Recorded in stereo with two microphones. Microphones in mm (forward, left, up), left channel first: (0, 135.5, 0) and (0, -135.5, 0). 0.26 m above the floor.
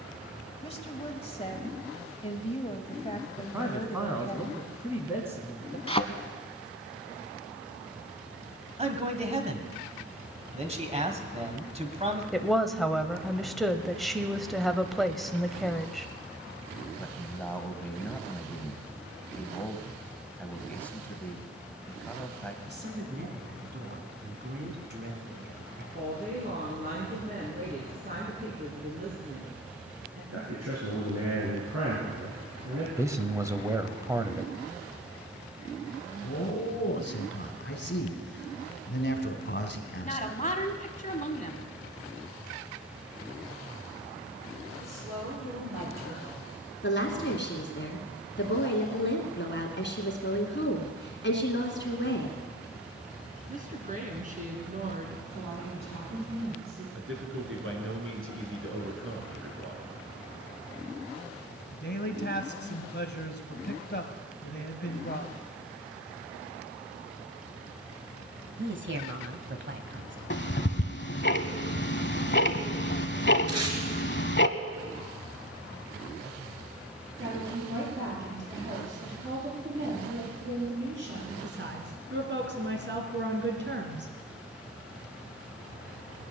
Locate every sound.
0.6 s a woman speaking: 20° left (ahead or behind), 1.5 m
3.4 s a man speaking: 10° right (ahead or behind), 2.0 m
5.9 s a thud: 20° left (ahead or behind), 1.1 m
8.8 s a man speaking: 25° right (ahead or behind), 1.7 m
12.3 s a woman speaking: centre (ahead or behind), 1.0 m
17.0 s a man speaking: 5° left (ahead or behind), 1.3 m
22.6 s a woman speaking: 40° right (ahead or behind), 3 m
25.9 s a woman speaking: 30° right (ahead or behind), 3 m
30.3 s a man speaking: 65° right (ahead or behind), 3.5 m
33.0 s a man speaking: 10° right (ahead or behind), 1.0 m
36.2 s a man speaking: 40° left (ahead or behind), 1.7 m
40.0 s a woman speaking: 30° left (ahead or behind), 1.7 m
44.8 s a woman speaking: 65° right (ahead or behind), 6 m
46.8 s a woman speaking: 45° left (ahead or behind), 2.5 m
53.5 s a woman speaking: 30° right (ahead or behind), 3 m
55.3 s a woman speaking: 80° right, 9.5 m
57.0 s a man speaking: 50° right (ahead or behind), 4 m
61.7 s a man speaking: 40° left (ahead or behind), 1.6 m
68.6 s a woman speaking: 45° right (ahead or behind), 1.2 m
70.3 s ticking: 45° left (ahead or behind), 0.8 m
73.5 s tape being pulled: 65° right (ahead or behind), 2.5 m
77.2 s a woman speaking: 45° right (ahead or behind), 7 m
81.4 s a woman speaking: 40° right (ahead or behind), 3 m